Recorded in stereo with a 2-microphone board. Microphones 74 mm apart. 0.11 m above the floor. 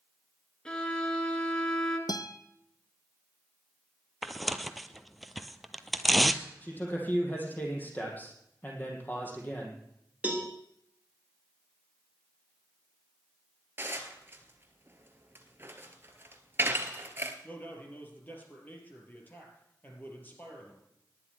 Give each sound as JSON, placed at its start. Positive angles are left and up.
{"t": 0.7, "sound": "a violin", "side_deg": 10, "distance_m": 1.7}
{"t": 2.1, "sound": "a guitar", "side_deg": 75, "distance_m": 1.1}
{"t": 4.2, "sound": "tearing paper", "side_deg": 0, "distance_m": 0.6}
{"t": 6.6, "sound": "a man speaking", "side_deg": 25, "distance_m": 3.5}
{"t": 10.2, "sound": "a cowbell", "side_deg": -20, "distance_m": 1.7}
{"t": 13.8, "sound": "dishes clattering", "side_deg": -35, "distance_m": 1.5}
{"t": 17.4, "sound": "a man speaking", "side_deg": 25, "distance_m": 3.0}